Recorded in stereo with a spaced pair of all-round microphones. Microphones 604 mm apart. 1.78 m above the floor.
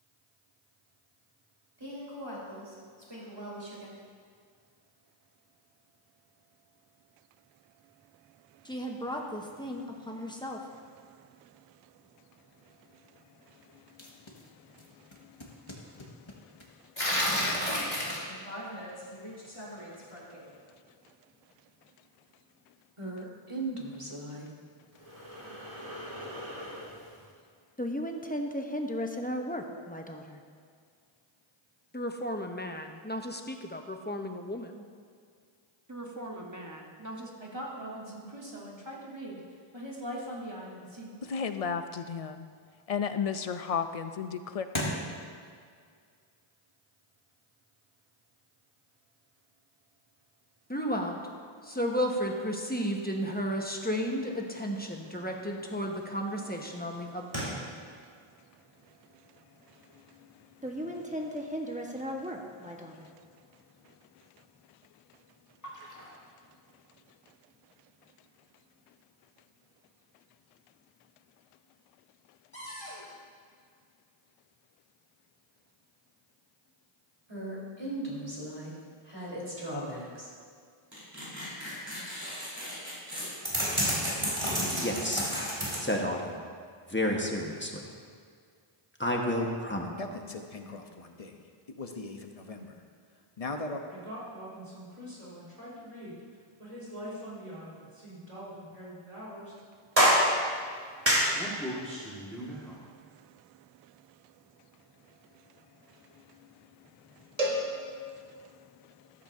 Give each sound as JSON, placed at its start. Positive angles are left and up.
{"t": 1.8, "sound": "a woman speaking", "side_deg": -45, "distance_m": 5.0}
{"t": 8.7, "sound": "a woman speaking", "side_deg": 5, "distance_m": 0.8}
{"t": 14.0, "sound": "tape being pulled", "side_deg": 50, "distance_m": 1.5}
{"t": 17.0, "sound": "tearing paper", "side_deg": 65, "distance_m": 3.5}
{"t": 18.3, "sound": "a woman speaking", "side_deg": 55, "distance_m": 4.0}
{"t": 23.0, "sound": "a woman speaking", "side_deg": -55, "distance_m": 2.0}
{"t": 24.9, "sound": "breathing", "side_deg": -75, "distance_m": 2.5}
{"t": 27.8, "sound": "a woman speaking", "side_deg": 15, "distance_m": 0.9}
{"t": 31.9, "sound": "a woman speaking", "side_deg": 15, "distance_m": 0.7}
{"t": 35.9, "sound": "a woman speaking", "side_deg": -30, "distance_m": 1.3}
{"t": 37.4, "sound": "a woman speaking", "side_deg": -45, "distance_m": 2.5}
{"t": 41.2, "sound": "a woman speaking", "side_deg": 75, "distance_m": 0.7}
{"t": 44.8, "sound": "a thud", "side_deg": 50, "distance_m": 2.0}
{"t": 50.7, "sound": "a woman speaking", "side_deg": 15, "distance_m": 1.2}
{"t": 57.3, "sound": "a thud", "side_deg": -70, "distance_m": 4.0}
{"t": 60.6, "sound": "a woman speaking", "side_deg": -10, "distance_m": 1.3}
{"t": 65.6, "sound": "a splash", "side_deg": 30, "distance_m": 2.5}
{"t": 72.5, "sound": "a cupboard door", "side_deg": 65, "distance_m": 4.0}
{"t": 77.3, "sound": "a woman speaking", "side_deg": -45, "distance_m": 4.0}
{"t": 80.9, "sound": "tearing paper", "side_deg": -30, "distance_m": 5.0}
{"t": 83.5, "sound": "typing on a keyboard", "side_deg": -55, "distance_m": 3.5}
{"t": 84.8, "sound": "a man speaking", "side_deg": 20, "distance_m": 1.3}
{"t": 90.0, "sound": "a man speaking", "side_deg": 75, "distance_m": 1.1}
{"t": 93.9, "sound": "a woman speaking", "side_deg": -75, "distance_m": 4.5}
{"t": 100.0, "sound": "a clap", "side_deg": -75, "distance_m": 3.0}
{"t": 101.3, "sound": "a man speaking", "side_deg": 5, "distance_m": 1.8}
{"t": 107.4, "sound": "a cowbell", "side_deg": -75, "distance_m": 1.7}